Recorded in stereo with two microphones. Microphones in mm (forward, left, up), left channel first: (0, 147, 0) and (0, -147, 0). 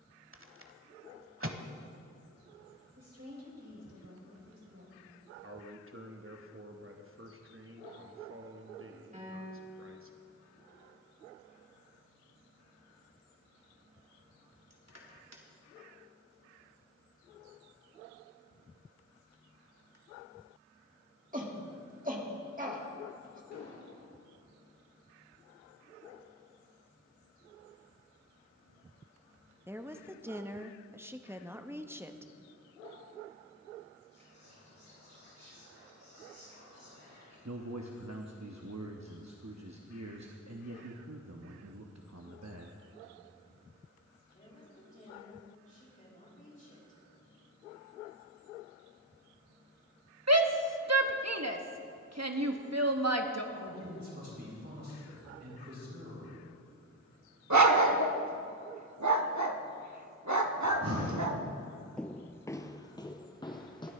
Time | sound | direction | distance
0.3 | a rattle | 45° right (ahead or behind) | 0.9 m
3.0 | a woman speaking | 55° right (ahead or behind) | 4 m
5.4 | a man speaking | 45° right (ahead or behind) | 0.9 m
9.1 | a piano | 25° right (ahead or behind) | 3 m
14.7 | crushing | 65° right (ahead or behind) | 2 m
21.3 | a shout | 25° right (ahead or behind) | 1.9 m
23.5 | an explosion | 60° left (ahead or behind) | 5.5 m
29.7 | a woman speaking | 10° right (ahead or behind) | 0.7 m
34.1 | whispering | 70° right (ahead or behind) | 6.5 m
37.5 | a man speaking | 65° right (ahead or behind) | 0.9 m
44.3 | a woman speaking | 30° left (ahead or behind) | 5 m
50.3 | a shout | 60° right (ahead or behind) | 1.1 m
53.5 | a man speaking | 65° right (ahead or behind) | 4.5 m
57.5 | a dog barking | 70° right (ahead or behind) | 0.8 m
60.6 | breathing | 60° right (ahead or behind) | 2.5 m
62.0 | footsteps | centre (ahead or behind) | 0.8 m